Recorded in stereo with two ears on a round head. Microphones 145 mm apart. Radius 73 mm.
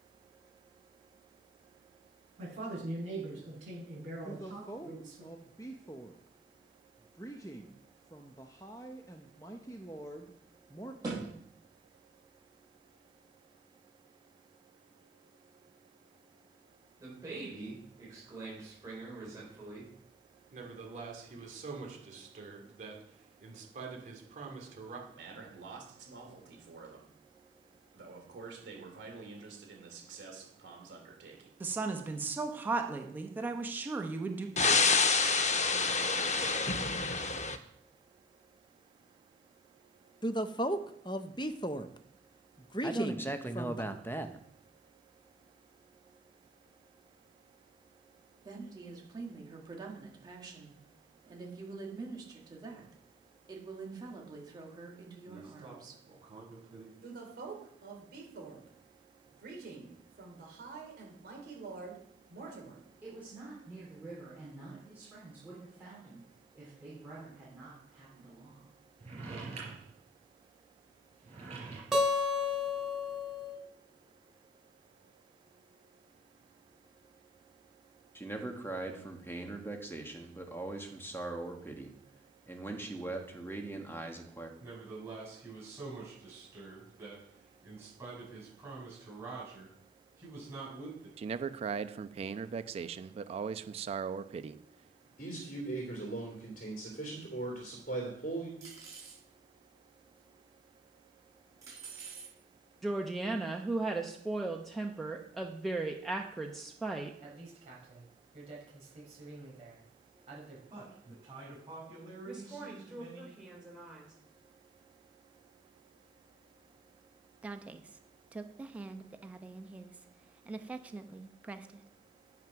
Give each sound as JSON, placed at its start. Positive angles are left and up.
{"t": 2.4, "sound": "a woman speaking", "side_deg": -40, "distance_m": 6.5}
{"t": 4.2, "sound": "a woman speaking", "side_deg": 20, "distance_m": 0.6}
{"t": 11.0, "sound": "a thud", "side_deg": -20, "distance_m": 5.0}
{"t": 17.0, "sound": "a man speaking", "side_deg": -20, "distance_m": 4.0}
{"t": 20.5, "sound": "a man speaking", "side_deg": -45, "distance_m": 2.5}
{"t": 25.1, "sound": "a man speaking", "side_deg": -75, "distance_m": 3.0}
{"t": 31.6, "sound": "a woman speaking", "side_deg": -15, "distance_m": 1.1}
{"t": 34.6, "sound": "breathing", "side_deg": 45, "distance_m": 0.6}
{"t": 40.2, "sound": "a woman speaking", "side_deg": 25, "distance_m": 0.5}
{"t": 42.8, "sound": "a man speaking", "side_deg": 15, "distance_m": 0.7}
{"t": 48.5, "sound": "a woman speaking", "side_deg": -25, "distance_m": 2.0}
{"t": 55.2, "sound": "a man speaking", "side_deg": -30, "distance_m": 5.0}
{"t": 57.0, "sound": "a woman speaking", "side_deg": -60, "distance_m": 4.0}
{"t": 63.0, "sound": "a woman speaking", "side_deg": -10, "distance_m": 3.0}
{"t": 69.0, "sound": "a drawer", "side_deg": -40, "distance_m": 4.5}
{"t": 71.9, "sound": "a guitar", "side_deg": -5, "distance_m": 1.7}
{"t": 78.2, "sound": "a man speaking", "side_deg": 15, "distance_m": 1.3}
{"t": 84.6, "sound": "a man speaking", "side_deg": -15, "distance_m": 5.5}
{"t": 91.2, "sound": "a man speaking", "side_deg": -40, "distance_m": 0.6}
{"t": 95.2, "sound": "a man speaking", "side_deg": 55, "distance_m": 3.0}
{"t": 98.6, "sound": "cutlery clinking", "side_deg": -20, "distance_m": 5.0}
{"t": 102.8, "sound": "a woman speaking", "side_deg": 0, "distance_m": 0.7}
{"t": 107.2, "sound": "a man speaking", "side_deg": -40, "distance_m": 5.5}
{"t": 110.7, "sound": "a man speaking", "side_deg": -20, "distance_m": 7.0}
{"t": 112.2, "sound": "a woman speaking", "side_deg": -5, "distance_m": 4.0}
{"t": 117.4, "sound": "a woman speaking", "side_deg": -10, "distance_m": 0.7}